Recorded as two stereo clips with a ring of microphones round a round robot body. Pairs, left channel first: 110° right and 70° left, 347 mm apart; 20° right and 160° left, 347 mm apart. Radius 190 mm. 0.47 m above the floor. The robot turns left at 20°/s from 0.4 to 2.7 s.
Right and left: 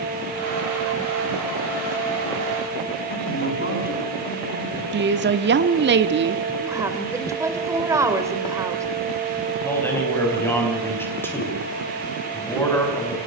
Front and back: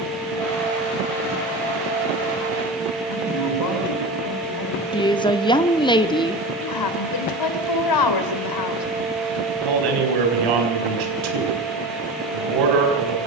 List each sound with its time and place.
3.1 s a man speaking: 55° right, 5.5 m
4.9 s a woman speaking: 45° left, 1.1 m
6.6 s a woman speaking: 15° right, 2 m
9.6 s a man speaking: 165° left, 5 m